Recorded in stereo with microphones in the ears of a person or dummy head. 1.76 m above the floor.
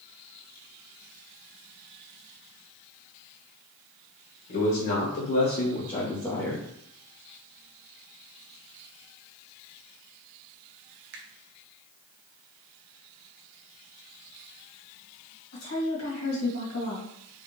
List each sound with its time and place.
4.5 s a man speaking: 60° left (ahead or behind), 2 m; by 6.7 s 5° right (ahead or behind), 0.6 m
11.1 s a finger snap: 60° right (ahead or behind), 0.8 m
15.5 s a woman speaking: 85° left, 1.9 m